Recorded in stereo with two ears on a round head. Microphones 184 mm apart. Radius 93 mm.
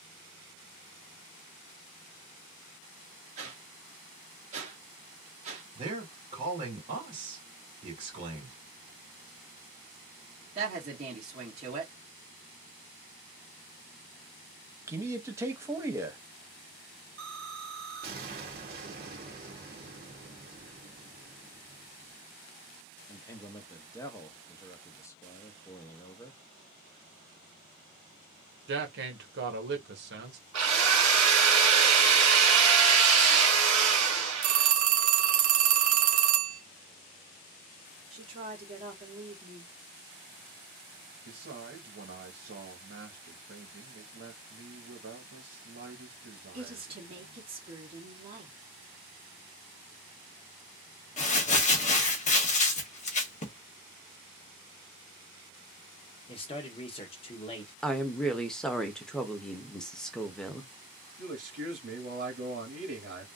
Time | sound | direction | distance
3.4 | a whoosh | 35° right (ahead or behind) | 1.3 m
5.8 | a man speaking | 30° right (ahead or behind) | 2.5 m
10.6 | a woman speaking | 30° right (ahead or behind) | 1.7 m
14.9 | a man speaking | 15° right (ahead or behind) | 0.8 m
17.2 | an explosion | 50° right (ahead or behind) | 1.3 m
23.1 | a man speaking | 15° left (ahead or behind) | 0.8 m
28.7 | a man speaking | 55° right (ahead or behind) | 1.0 m
30.5 | a drill | 65° right (ahead or behind) | 1.9 m
34.4 | a phone ringing | 75° right (ahead or behind) | 1.0 m
38.1 | a woman speaking | 30° right (ahead or behind) | 2 m
41.2 | a man speaking | 50° right (ahead or behind) | 1.3 m
46.5 | a woman speaking | 25° right (ahead or behind) | 1.9 m
51.2 | crumpling | 35° left (ahead or behind) | 1.1 m
56.3 | a man speaking | 25° left (ahead or behind) | 0.9 m
57.8 | a woman speaking | 5° left (ahead or behind) | 0.6 m
61.2 | a man speaking | 60° right (ahead or behind) | 2 m